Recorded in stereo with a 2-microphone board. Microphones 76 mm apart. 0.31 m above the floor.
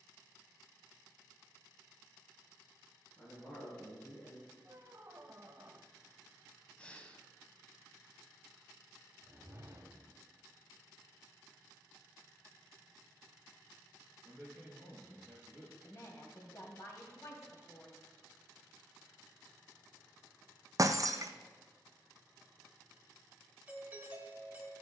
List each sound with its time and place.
3.2 s a man speaking: centre (ahead or behind), 4 m; by 4.5 s 30° left (ahead or behind), 3 m
4.7 s a squeak: 40° right (ahead or behind), 0.6 m
6.8 s breathing: 15° left (ahead or behind), 0.7 m
9.2 s a whoosh: 45° right (ahead or behind), 0.9 m
14.2 s a man speaking: 25° right (ahead or behind), 5 m
15.8 s a woman speaking: 45° left (ahead or behind), 2 m
20.8 s breaking glass: 50° right (ahead or behind), 0.7 m
23.7 s a doorbell: 20° right (ahead or behind), 1.9 m